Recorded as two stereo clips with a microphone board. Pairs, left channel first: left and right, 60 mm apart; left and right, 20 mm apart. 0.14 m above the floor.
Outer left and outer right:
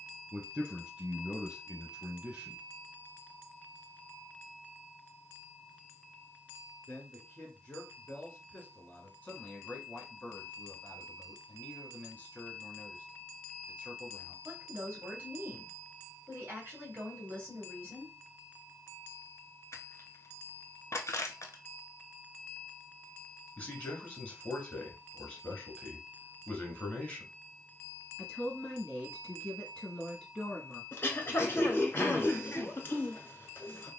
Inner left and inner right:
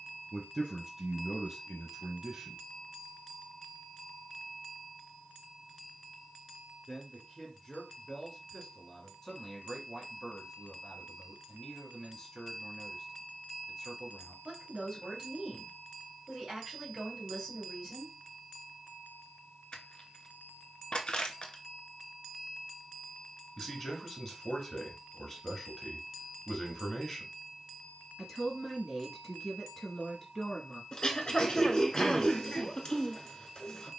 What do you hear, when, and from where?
0.3 s a man speaking: 15° right (ahead or behind), 1.6 m
6.9 s a man speaking: 20° left (ahead or behind), 1.4 m
9.2 s a man speaking: 25° left (ahead or behind), 1.1 m
14.4 s a woman speaking: 35° right (ahead or behind), 2.0 m
19.7 s crushing: 55° left (ahead or behind), 0.7 m
23.6 s a man speaking: 20° left (ahead or behind), 1.1 m
28.2 s a woman speaking: 15° left (ahead or behind), 1.0 m
30.9 s throat clearing: 40° left (ahead or behind), 0.8 m